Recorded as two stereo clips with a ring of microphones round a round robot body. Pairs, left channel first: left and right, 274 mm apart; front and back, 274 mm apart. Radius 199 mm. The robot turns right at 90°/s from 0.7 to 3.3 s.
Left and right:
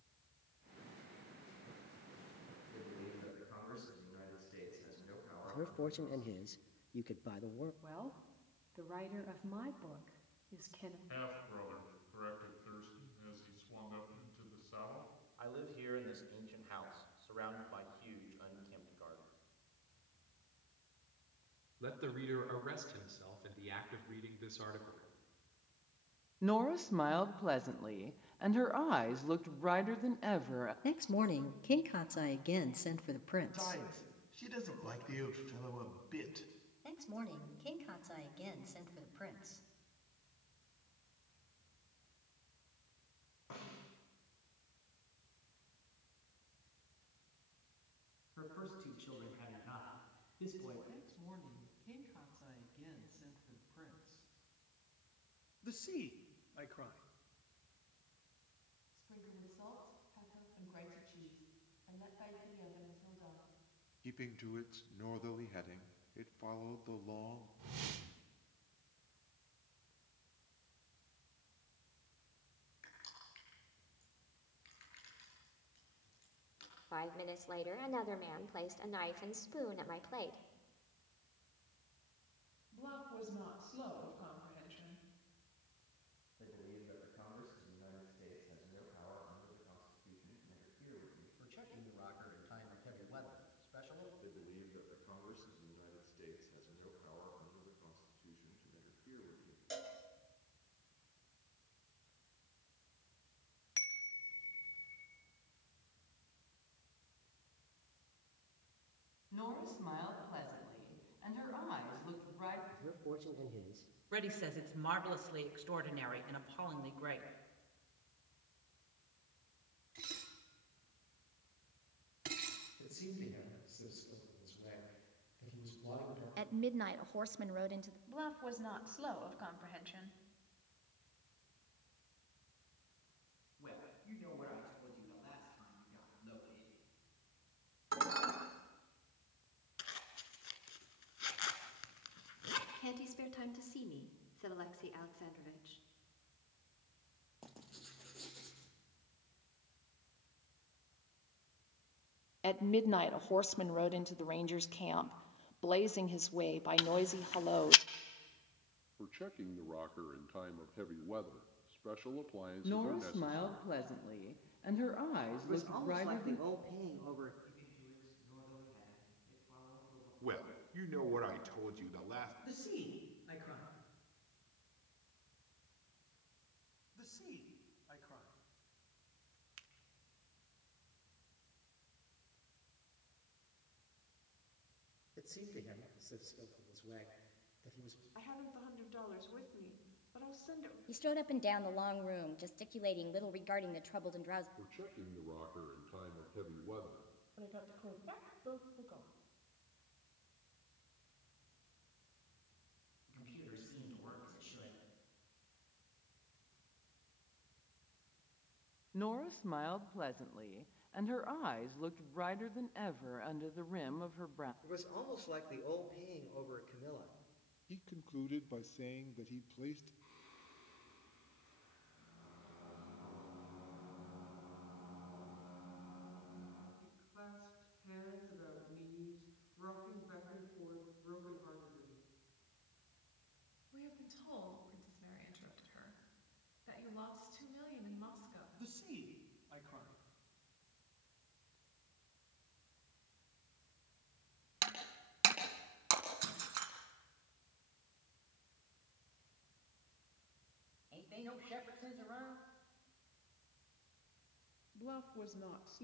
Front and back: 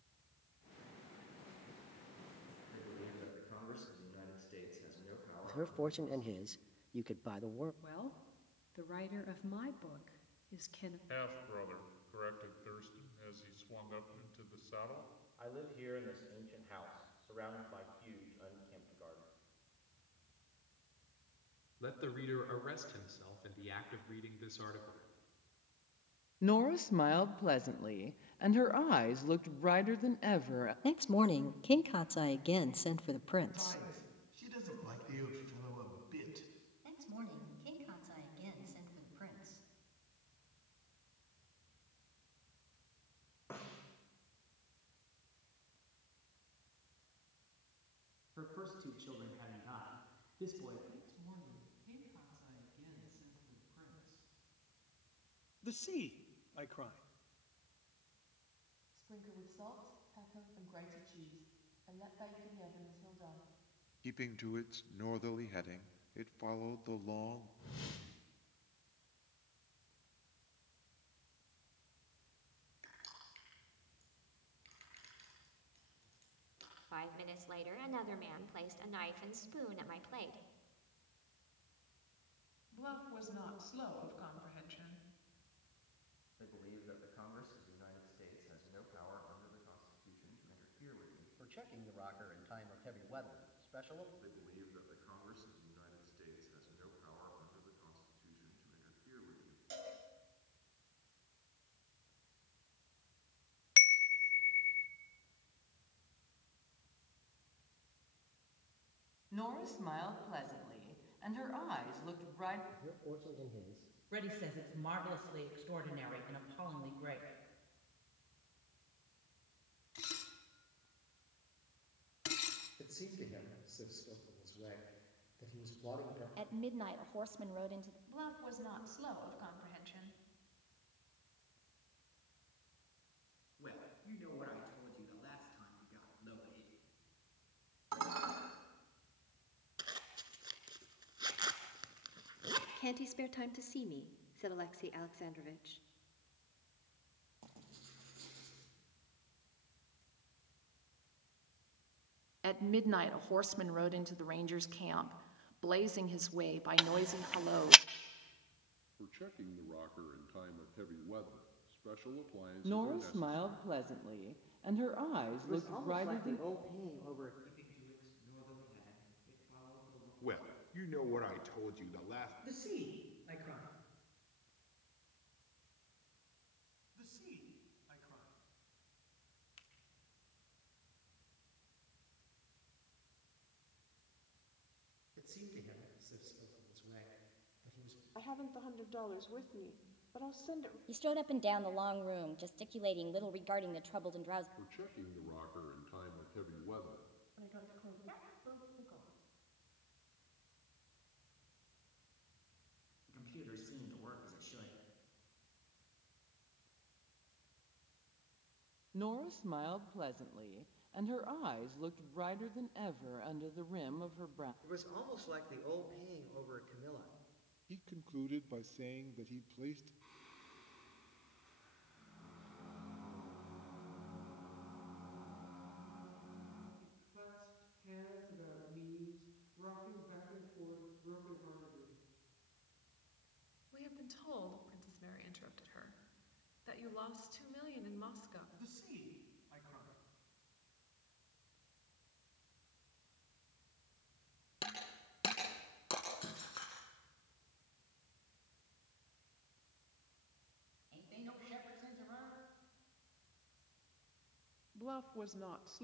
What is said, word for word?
With her fortune and his, you could buy the world. Well, the writer of my book is Kenneth. Half-brother, corrected Thurston as he swung up into the saddle. I live here in this ancient house, surrounded by huge, unkempt gardens. Let the reader arrest himself in the act of reading this article. Nora smiled pleasantly, and her eyes looked brighter than ever. Next morning, King Katsai again sent for the prince. Besides, she doesn't like the old fellow a bit. Next morning, King Katsai again sent for the prince. Her first two children had enough. This boy... Next morning, King Katsai again sent for the prince. The sea, I cried. Sprinkle with salt, pepper, and grated cheese, and let bake in the oven until done. Keeping to its northerly heading, it followed the long... Five minutes later, another man placed a knife and spoon at my plate. Bluff was not slow of comprehension. They believe that the Congress of the United States has no power under the Constitution to interfere with you. For checking the rocker in time of heavy weather, special... They believe that the Congress of the United States has no power under the Constitution to interfere with you. Nora smiled pleasantly, and her eyes looked bright. With her fortune and his. Reddy says it's marvelously extraordinary and appallingly great. It seemed to him, so skillful his way, that he was plotting their... At midnight, a horseman rode into the... Bluff was not slow of comprehension. Well, you know what I told you the last time you got located. Can't he spare time to see me? Said Alexei Alexandrovich. At midnight, a horseman rode into the ranger's camp, blazing his way by noisy hellos. For checking the rocker in time of heavy weather, special appliances Nora smiled pleasantly, and her eyes looked brighter like than... old painting over... Keeping to its northerly heading, it followed the long... Well, you know what I told you the last... The sea, I cried. The sea, I cried. It seemed to him, so skillful his way, that he was... I haven't the hundred dollars with me, but I'll send it... He strode up and down the long room, gesticulating little regarding the troubled and drowsy... For checking the rocker in time of heavy weather. But I got to call back both the gone. The computer seemed to work as it should. Nora smiled pleasantly, and her eyes looked brighter than ever under the rim of her brow. It was almost like the old painting over at Camilla. He concluded by saying that he'd placed... He clasped hands about knees, rocking back and forth broken-heartedly. We have been told, Princess Mary interrupted her, that you lost two million in Moscow. The sea, I cried. Ain't they no Shepherdsons around? Bluff was not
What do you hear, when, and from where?
2.7 s a man speaking: 10° left, 9 m; by 6.4 s 65° left, 9 m
5.4 s a man speaking: 95° left, 0.6 m
7.8 s a woman speaking: 10° right, 1.3 m
11.1 s a man speaking: 45° left, 3 m
15.4 s a man speaking: 95° right, 3 m
21.8 s a man speaking: 45° right, 2.5 m
26.4 s a woman speaking: straight ahead, 0.6 m
30.8 s a woman speaking: 55° left, 0.8 m
33.5 s a man speaking: 175° left, 5 m
36.8 s a woman speaking: straight behind, 4.5 m
43.5 s a snare drum: 80° left, 9 m
48.4 s a man speaking: 105° left, 5.5 m
50.9 s a woman speaking: 175° left, 4.5 m
55.6 s a man speaking: 55° left, 1.0 m
59.0 s a woman speaking: 105° left, 3.5 m
64.0 s a man speaking: 45° left, 0.8 m
67.6 s a whoosh: 60° right, 0.6 m
72.8 s crushing: 110° left, 9 m
76.9 s a woman speaking: 170° left, 1.9 m
82.7 s a woman speaking: 15° left, 5 m
86.4 s a man speaking: 20° left, 3.5 m
91.4 s a man speaking: 95° left, 3 m
94.2 s a man speaking: 155° left, 6.5 m
99.7 s a cowbell: straight behind, 7.5 m
103.8 s a chime: 35° left, 0.8 m
109.3 s a woman speaking: 90° left, 5.5 m
112.7 s a man speaking: 110° right, 1.6 m
114.1 s a woman speaking: 120° right, 2.5 m
120.0 s dishes clattering: 30° right, 0.9 m
122.8 s a man speaking: 80° left, 10 m
126.4 s a woman speaking: 120° right, 0.9 m
128.1 s a woman speaking: 175° right, 3.5 m
133.6 s a man speaking: 45° left, 9.5 m
137.9 s dishes clattering: 135° right, 3.5 m
139.8 s a zipper: 105° left, 1.7 m
142.8 s a woman speaking: 50° left, 1.5 m
147.4 s writing: straight behind, 6 m
152.4 s a woman speaking: 155° left, 1.1 m
156.8 s ticking: 95° left, 0.6 m
159.0 s a man speaking: 175° right, 1.1 m
162.6 s a woman speaking: 125° left, 1.1 m
165.4 s a man speaking: 90° right, 1.4 m
167.4 s a man speaking: 55° left, 7.5 m
170.2 s a man speaking: 50° right, 1.4 m
172.4 s a man speaking: 125° left, 9.5 m
176.9 s a man speaking: 170° left, 5 m
179.6 s a finger snap: 70° right, 0.9 m
185.2 s a man speaking: 170° left, 8.5 m
188.2 s a woman speaking: 70° left, 2 m
190.9 s a woman speaking: 125° left, 0.9 m
194.6 s a man speaking: 20° right, 1.5 m
197.4 s a woman speaking: 160° right, 3 m
203.1 s a man speaking: 80° left, 8.5 m
208.9 s a woman speaking: 165° left, 0.6 m
214.6 s a man speaking: 145° left, 3 m
217.7 s a man speaking: 135° left, 0.8 m
220.0 s singing: 90° left, 7.5 m
226.8 s a woman speaking: 120° left, 8 m
233.7 s a woman speaking: 35° left, 2.5 m
238.6 s a man speaking: 160° right, 5 m
244.6 s breaking glass: 75° right, 2 m
250.9 s a man speaking: 175° right, 4.5 m
254.8 s a woman speaking: 95° left, 1.3 m